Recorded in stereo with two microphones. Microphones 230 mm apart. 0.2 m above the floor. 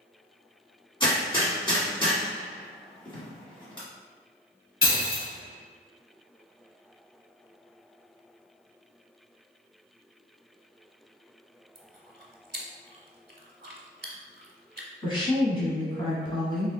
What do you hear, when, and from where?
1.0 s a gunshot: 20° left (ahead or behind), 1.6 m
4.8 s breaking glass: 60° left (ahead or behind), 0.9 m
11.8 s chewing: 50° right (ahead or behind), 0.6 m
15.0 s a woman speaking: 20° left (ahead or behind), 1.1 m